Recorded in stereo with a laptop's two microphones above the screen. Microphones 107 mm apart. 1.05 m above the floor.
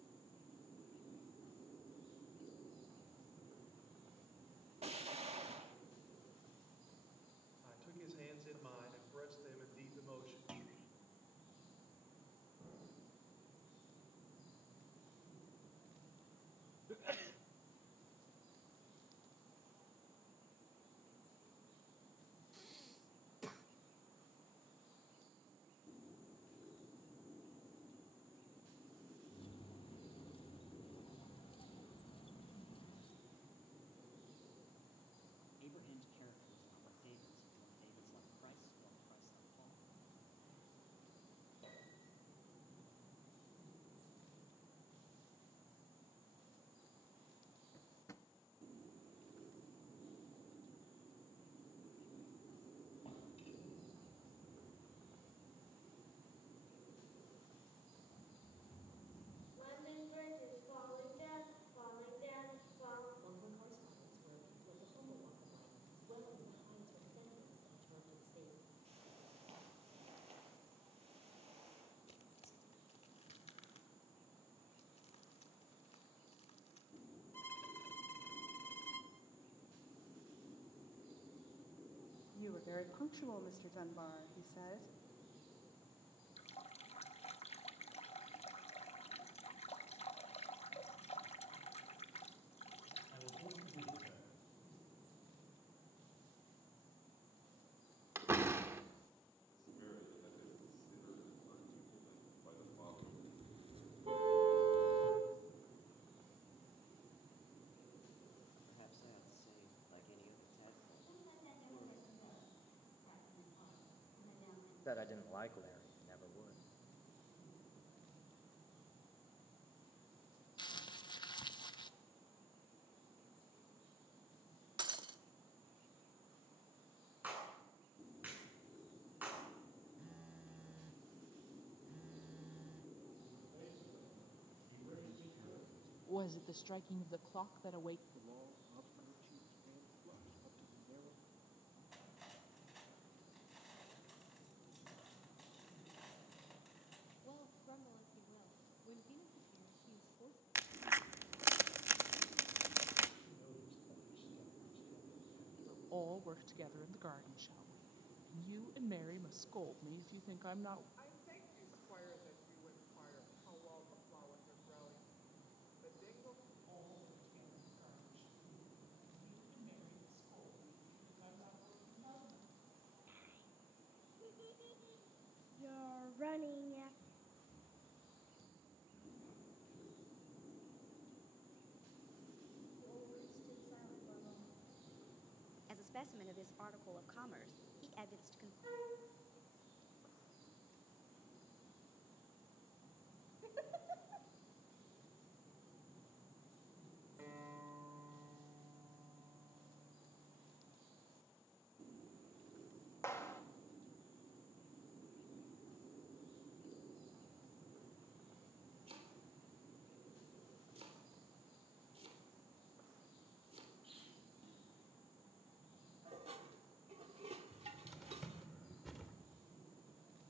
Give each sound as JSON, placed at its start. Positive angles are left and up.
{"t": 4.8, "sound": "an explosion", "side_deg": -80, "distance_m": 1.9}
{"t": 7.6, "sound": "a man speaking", "side_deg": -5, "distance_m": 3.5}
{"t": 10.5, "sound": "a clunk", "side_deg": -10, "distance_m": 1.6}
{"t": 12.6, "sound": "an explosion", "side_deg": -15, "distance_m": 6.5}
{"t": 16.9, "sound": "a sneeze", "side_deg": -20, "distance_m": 1.0}
{"t": 22.5, "sound": "breathing", "side_deg": 0, "distance_m": 0.7}
{"t": 29.3, "sound": "keys jangling", "side_deg": 60, "distance_m": 0.5}
{"t": 35.6, "sound": "a man speaking", "side_deg": 75, "distance_m": 2.5}
{"t": 41.6, "sound": "a piano", "side_deg": 70, "distance_m": 5.0}
{"t": 47.7, "sound": "a drawer", "side_deg": 30, "distance_m": 0.8}
{"t": 53.0, "sound": "a drawer", "side_deg": 80, "distance_m": 4.0}
{"t": 59.6, "sound": "singing", "side_deg": 75, "distance_m": 5.5}
{"t": 63.2, "sound": "a woman speaking", "side_deg": -75, "distance_m": 5.0}
{"t": 68.8, "sound": "a whoosh", "side_deg": -80, "distance_m": 8.5}
{"t": 72.1, "sound": "tearing paper", "side_deg": 80, "distance_m": 1.6}
{"t": 77.3, "sound": "a violin", "side_deg": 25, "distance_m": 1.6}
{"t": 82.3, "sound": "a woman speaking", "side_deg": 40, "distance_m": 1.9}
{"t": 86.4, "sound": "a running tap", "side_deg": 80, "distance_m": 0.8}
{"t": 93.1, "sound": "a man speaking", "side_deg": 30, "distance_m": 6.5}
{"t": 98.2, "sound": "a door slam", "side_deg": -25, "distance_m": 1.8}
{"t": 99.5, "sound": "a man speaking", "side_deg": 40, "distance_m": 5.5}
{"t": 102.6, "sound": "writing", "side_deg": -70, "distance_m": 3.5}
{"t": 104.0, "sound": "a car horn", "side_deg": -65, "distance_m": 3.0}
{"t": 108.7, "sound": "a man speaking", "side_deg": 80, "distance_m": 2.5}
{"t": 111.0, "sound": "a woman speaking", "side_deg": 70, "distance_m": 9.5}
{"t": 114.8, "sound": "a man speaking", "side_deg": 30, "distance_m": 1.2}
{"t": 120.6, "sound": "crumpling", "side_deg": 45, "distance_m": 0.7}
{"t": 124.8, "sound": "breaking glass", "side_deg": -45, "distance_m": 1.2}
{"t": 127.2, "sound": "a clap", "side_deg": -15, "distance_m": 10.0}
{"t": 130.0, "sound": "a phone buzzing", "side_deg": -10, "distance_m": 0.5}
{"t": 133.2, "sound": "a man speaking", "side_deg": -45, "distance_m": 7.0}
{"t": 134.7, "sound": "a man speaking", "side_deg": -50, "distance_m": 8.0}
{"t": 136.1, "sound": "a woman speaking", "side_deg": 45, "distance_m": 0.7}
{"t": 138.1, "sound": "a man speaking", "side_deg": -80, "distance_m": 1.5}
{"t": 140.1, "sound": "a thud", "side_deg": 40, "distance_m": 8.0}
{"t": 141.9, "sound": "cutlery clinking", "side_deg": 0, "distance_m": 5.0}
{"t": 147.2, "sound": "a woman speaking", "side_deg": 75, "distance_m": 1.7}
{"t": 150.6, "sound": "a crack", "side_deg": -25, "distance_m": 0.7}
{"t": 153.2, "sound": "a man speaking", "side_deg": 60, "distance_m": 6.0}
{"t": 155.7, "sound": "a woman speaking", "side_deg": -40, "distance_m": 0.6}
{"t": 161.0, "sound": "a woman speaking", "side_deg": 25, "distance_m": 4.0}
{"t": 166.4, "sound": "a woman speaking", "side_deg": -75, "distance_m": 7.5}
{"t": 173.1, "sound": "a child speaking", "side_deg": -20, "distance_m": 1.1}
{"t": 177.0, "sound": "running footsteps", "side_deg": 20, "distance_m": 5.5}
{"t": 182.8, "sound": "a woman speaking", "side_deg": 40, "distance_m": 7.0}
{"t": 185.7, "sound": "a woman speaking", "side_deg": -5, "distance_m": 0.9}
{"t": 188.6, "sound": "a flute", "side_deg": -45, "distance_m": 3.5}
{"t": 193.4, "sound": "a giggle", "side_deg": -30, "distance_m": 1.1}
{"t": 197.2, "sound": "a guitar", "side_deg": -20, "distance_m": 4.0}
{"t": 203.0, "sound": "a clap", "side_deg": 25, "distance_m": 1.3}
{"t": 208.9, "sound": "chopping", "side_deg": -70, "distance_m": 4.0}
{"t": 213.8, "sound": "a squeak", "side_deg": -65, "distance_m": 8.5}
{"t": 216.1, "sound": "dishes clattering", "side_deg": -80, "distance_m": 1.6}
{"t": 217.5, "sound": "a cupboard door", "side_deg": 0, "distance_m": 3.5}